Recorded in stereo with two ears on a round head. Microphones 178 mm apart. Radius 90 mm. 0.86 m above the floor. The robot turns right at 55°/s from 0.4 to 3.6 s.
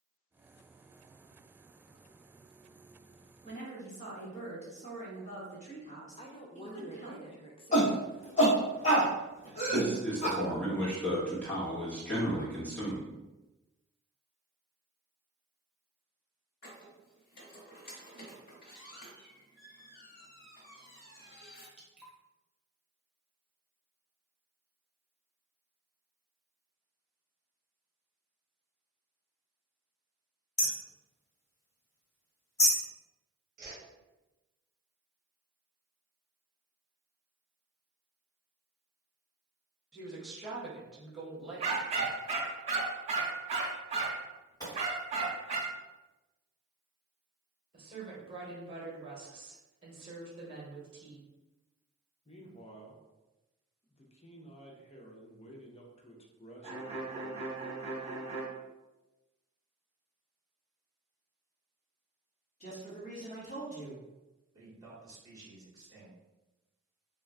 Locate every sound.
3.4 s a woman speaking: 30° left (ahead or behind), 1.2 m; by 7.2 s 35° left (ahead or behind), 1.2 m
6.2 s a woman speaking: 30° left (ahead or behind), 0.5 m
7.7 s a shout: 35° left (ahead or behind), 1.1 m
9.7 s a man speaking: 5° left (ahead or behind), 1.2 m
16.6 s a squeak: 50° left (ahead or behind), 0.9 m
21.8 s dripping: 5° right (ahead or behind), 0.6 m
30.6 s hammering: 55° left (ahead or behind), 1.0 m
33.6 s a whoosh: 40° right (ahead or behind), 1.0 m
39.9 s a woman speaking: 5° right (ahead or behind), 0.9 m
41.6 s a dog barking: 30° right (ahead or behind), 0.6 m
44.6 s a gunshot: 20° left (ahead or behind), 1.5 m
47.7 s a woman speaking: 25° right (ahead or behind), 0.9 m
52.2 s a man speaking: 30° left (ahead or behind), 0.5 m
56.6 s a violin: 35° right (ahead or behind), 0.8 m
62.6 s a man speaking: 40° left (ahead or behind), 1.6 m
64.5 s a man speaking: 20° right (ahead or behind), 1.2 m